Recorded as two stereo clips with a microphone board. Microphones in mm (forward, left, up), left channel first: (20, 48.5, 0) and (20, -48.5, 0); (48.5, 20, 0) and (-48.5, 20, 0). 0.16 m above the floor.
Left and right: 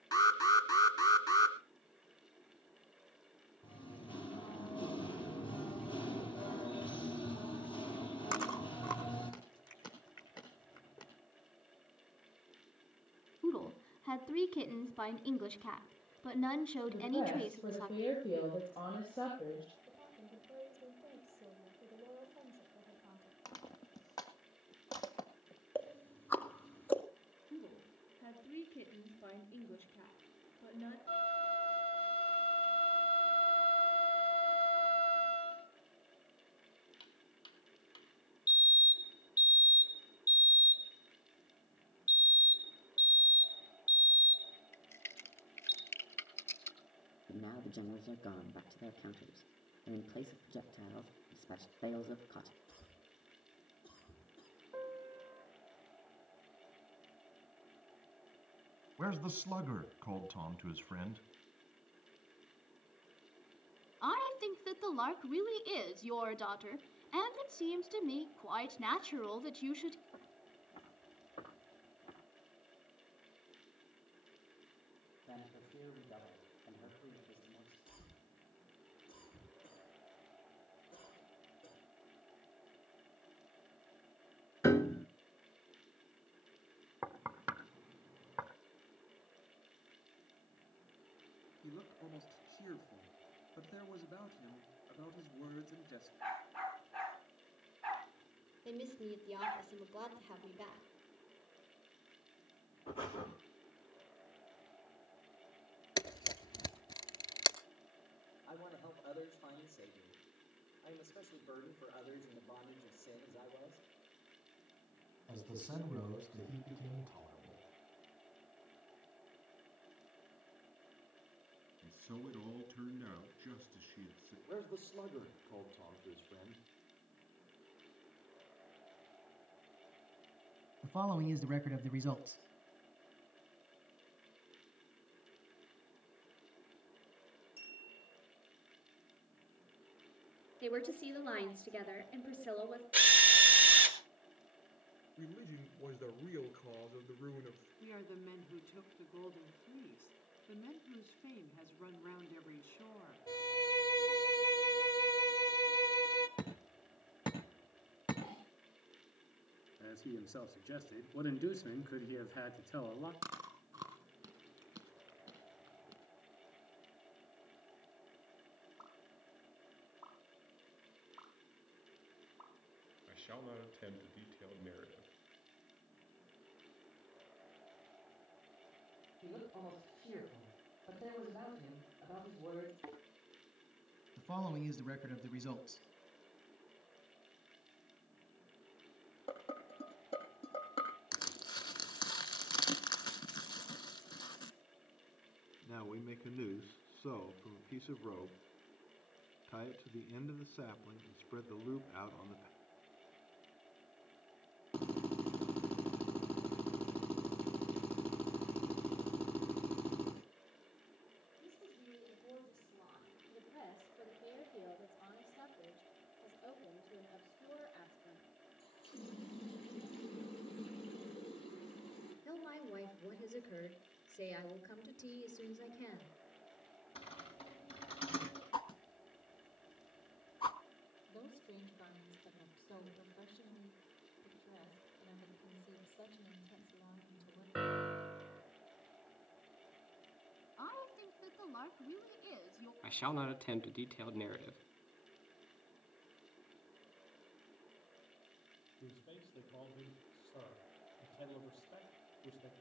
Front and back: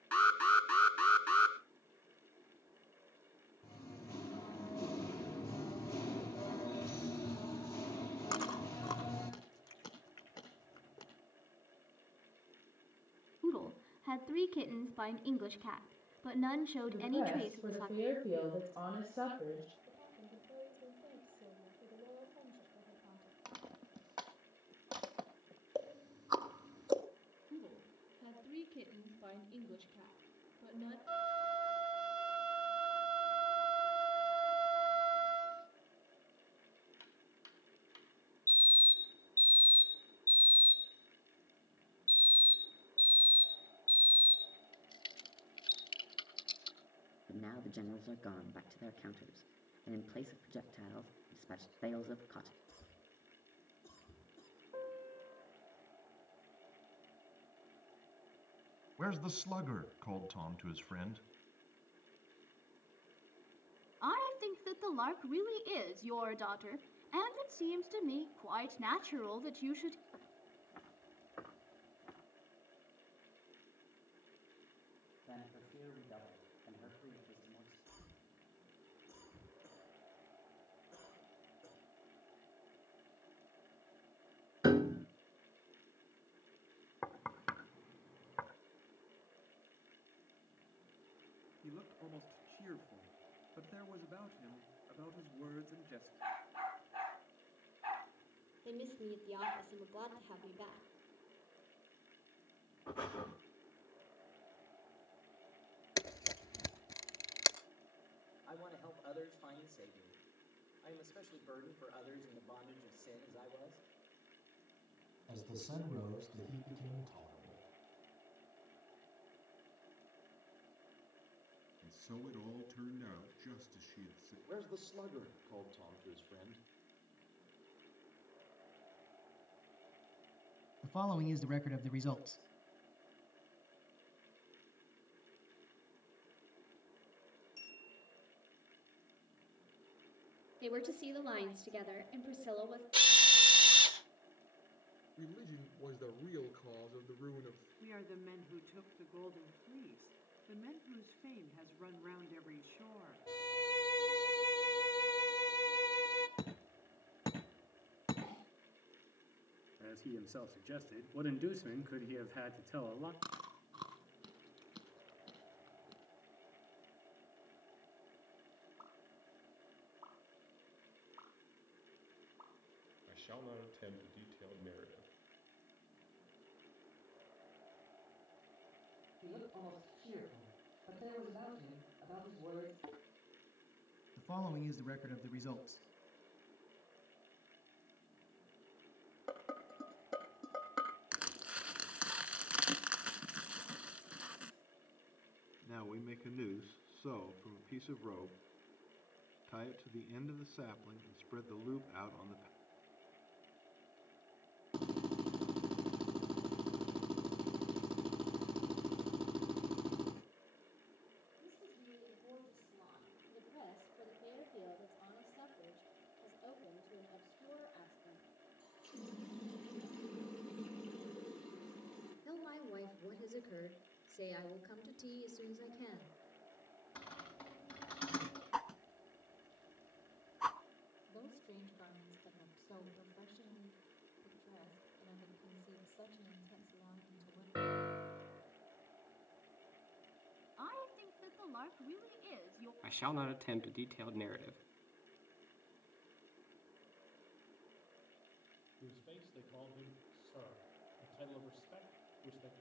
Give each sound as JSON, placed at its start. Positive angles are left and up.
{"t": 0.1, "sound": "an alarm", "azimuth_deg": 70, "distance_m": 2.0}
{"t": 3.6, "sound": "singing", "azimuth_deg": 60, "distance_m": 2.5}
{"t": 8.3, "sound": "chewing", "azimuth_deg": 50, "distance_m": 4.0}
{"t": 13.4, "sound": "a woman speaking", "azimuth_deg": 140, "distance_m": 1.1}
{"t": 16.9, "sound": "a woman speaking", "azimuth_deg": 130, "distance_m": 6.0}
{"t": 19.9, "sound": "a woman speaking", "azimuth_deg": -155, "distance_m": 8.0}
{"t": 23.4, "sound": "crushing", "azimuth_deg": 140, "distance_m": 1.2}
{"t": 25.8, "sound": "ticking", "azimuth_deg": 155, "distance_m": 0.7}
{"t": 27.5, "sound": "a woman speaking", "azimuth_deg": 150, "distance_m": 3.5}
{"t": 31.1, "sound": "a flute", "azimuth_deg": 95, "distance_m": 1.7}
{"t": 37.0, "sound": "footsteps", "azimuth_deg": 115, "distance_m": 2.5}
{"t": 38.5, "sound": "a fire alarm", "azimuth_deg": 125, "distance_m": 4.0}
{"t": 44.7, "sound": "a crack", "azimuth_deg": 25, "distance_m": 0.9}
{"t": 47.3, "sound": "a man speaking", "azimuth_deg": 75, "distance_m": 2.0}
{"t": 52.7, "sound": "a cough", "azimuth_deg": 60, "distance_m": 5.0}
{"t": 54.7, "sound": "a piano", "azimuth_deg": -175, "distance_m": 8.0}
{"t": 59.0, "sound": "a man speaking", "azimuth_deg": -120, "distance_m": 1.2}
{"t": 64.0, "sound": "a woman speaking", "azimuth_deg": 165, "distance_m": 1.1}
{"t": 70.1, "sound": "footsteps", "azimuth_deg": 85, "distance_m": 6.0}
{"t": 75.3, "sound": "a man speaking", "azimuth_deg": 70, "distance_m": 8.0}
{"t": 77.9, "sound": "a cough", "azimuth_deg": 115, "distance_m": 7.0}
{"t": 84.6, "sound": "a piano", "azimuth_deg": 145, "distance_m": 0.7}
{"t": 87.0, "sound": "knocking", "azimuth_deg": -60, "distance_m": 0.7}
{"t": 91.6, "sound": "a man speaking", "azimuth_deg": 125, "distance_m": 2.0}
{"t": 96.2, "sound": "a dog barking", "azimuth_deg": 175, "distance_m": 9.0}
{"t": 98.7, "sound": "a woman speaking", "azimuth_deg": -175, "distance_m": 4.0}
{"t": 102.9, "sound": "breathing", "azimuth_deg": 70, "distance_m": 4.5}
{"t": 106.0, "sound": "a camera shutter", "azimuth_deg": 50, "distance_m": 0.6}
{"t": 108.5, "sound": "a man speaking", "azimuth_deg": 85, "distance_m": 7.5}
{"t": 115.3, "sound": "a man speaking", "azimuth_deg": -165, "distance_m": 8.0}
{"t": 121.8, "sound": "a man speaking", "azimuth_deg": -150, "distance_m": 2.0}
{"t": 124.5, "sound": "a man speaking", "azimuth_deg": 155, "distance_m": 5.0}
{"t": 130.8, "sound": "a man speaking", "azimuth_deg": -60, "distance_m": 1.0}
{"t": 137.6, "sound": "a clink", "azimuth_deg": 85, "distance_m": 8.5}
{"t": 140.6, "sound": "a woman speaking", "azimuth_deg": 165, "distance_m": 3.0}
{"t": 142.9, "sound": "a drill", "azimuth_deg": -160, "distance_m": 1.5}
{"t": 145.2, "sound": "a man speaking", "azimuth_deg": 40, "distance_m": 1.6}
{"t": 147.8, "sound": "a woman speaking", "azimuth_deg": 135, "distance_m": 1.8}
{"t": 153.3, "sound": "a violin", "azimuth_deg": 45, "distance_m": 1.3}
{"t": 156.4, "sound": "hammering", "azimuth_deg": 50, "distance_m": 4.0}
{"t": 158.2, "sound": "a clink", "azimuth_deg": 130, "distance_m": 9.5}
{"t": 159.8, "sound": "a man speaking", "azimuth_deg": 135, "distance_m": 2.0}
{"t": 163.2, "sound": "chewing", "azimuth_deg": -150, "distance_m": 3.0}
{"t": 168.8, "sound": "a pop", "azimuth_deg": 160, "distance_m": 6.0}
{"t": 173.1, "sound": "a man speaking", "azimuth_deg": -165, "distance_m": 2.5}
{"t": 179.2, "sound": "a man speaking", "azimuth_deg": 170, "distance_m": 9.0}
{"t": 182.8, "sound": "a thud", "azimuth_deg": -160, "distance_m": 6.0}
{"t": 184.2, "sound": "a man speaking", "azimuth_deg": 15, "distance_m": 1.6}
{"t": 189.3, "sound": "dishes clattering", "azimuth_deg": 95, "distance_m": 4.5}
{"t": 191.1, "sound": "crushing", "azimuth_deg": 105, "distance_m": 0.7}
{"t": 195.6, "sound": "a man speaking", "azimuth_deg": 120, "distance_m": 1.2}
{"t": 204.7, "sound": "a drill", "azimuth_deg": 165, "distance_m": 4.5}
{"t": 211.4, "sound": "a woman speaking", "azimuth_deg": 170, "distance_m": 8.5}
{"t": 213.3, "sound": "a woman speaking", "azimuth_deg": 60, "distance_m": 4.5}
{"t": 218.6, "sound": "a running tap", "azimuth_deg": 100, "distance_m": 4.0}
{"t": 222.2, "sound": "a woman speaking", "azimuth_deg": 45, "distance_m": 3.0}
{"t": 226.9, "sound": "typing on a keyboard", "azimuth_deg": 80, "distance_m": 8.5}
{"t": 228.5, "sound": "a whoosh", "azimuth_deg": 100, "distance_m": 0.6}
{"t": 231.1, "sound": "a woman speaking", "azimuth_deg": 65, "distance_m": 6.0}
{"t": 237.6, "sound": "a piano", "azimuth_deg": 180, "distance_m": 2.0}
{"t": 240.6, "sound": "a woman speaking", "azimuth_deg": 125, "distance_m": 1.2}
{"t": 242.8, "sound": "a man speaking", "azimuth_deg": 140, "distance_m": 1.1}
{"t": 248.8, "sound": "a man speaking", "azimuth_deg": 80, "distance_m": 5.5}